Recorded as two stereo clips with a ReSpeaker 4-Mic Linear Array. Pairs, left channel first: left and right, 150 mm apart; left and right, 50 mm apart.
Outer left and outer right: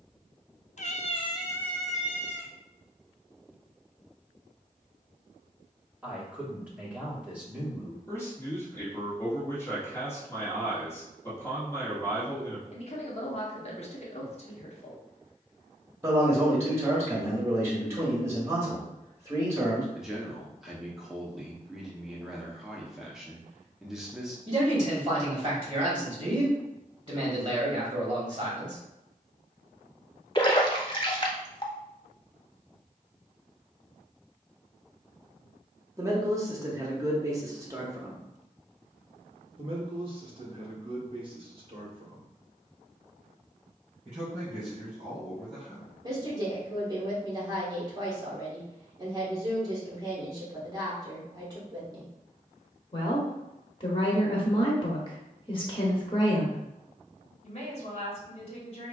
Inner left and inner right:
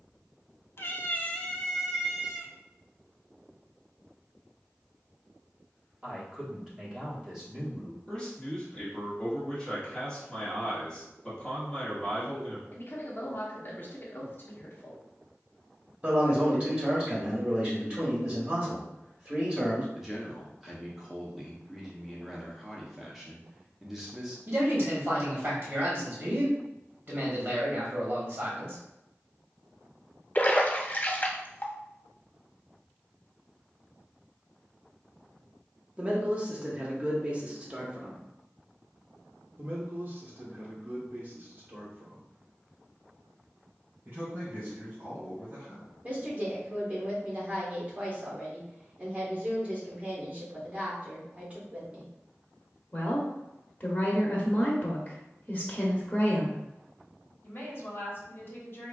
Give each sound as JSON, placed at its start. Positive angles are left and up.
{"t": 0.8, "sound": "a cat meowing", "side_deg": 55, "distance_m": 0.5}
{"t": 6.0, "sound": "a man speaking", "side_deg": -10, "distance_m": 1.4}
{"t": 8.1, "sound": "a man speaking", "side_deg": 20, "distance_m": 1.3}
{"t": 12.7, "sound": "a woman speaking", "side_deg": 45, "distance_m": 0.9}
{"t": 16.0, "sound": "a man speaking", "side_deg": -20, "distance_m": 1.1}
{"t": 19.9, "sound": "a man speaking", "side_deg": -5, "distance_m": 0.7}
{"t": 24.5, "sound": "a man speaking", "side_deg": -35, "distance_m": 1.1}
{"t": 30.4, "sound": "a splash", "side_deg": 35, "distance_m": 0.7}
{"t": 36.0, "sound": "a man speaking", "side_deg": -20, "distance_m": 0.8}
{"t": 39.6, "sound": "a man speaking", "side_deg": -35, "distance_m": 1.4}
{"t": 44.0, "sound": "a man speaking", "side_deg": -45, "distance_m": 1.9}
{"t": 46.0, "sound": "a woman speaking", "side_deg": -25, "distance_m": 1.6}
{"t": 52.9, "sound": "a woman speaking", "side_deg": 35, "distance_m": 0.9}
{"t": 57.4, "sound": "a woman speaking", "side_deg": 40, "distance_m": 1.6}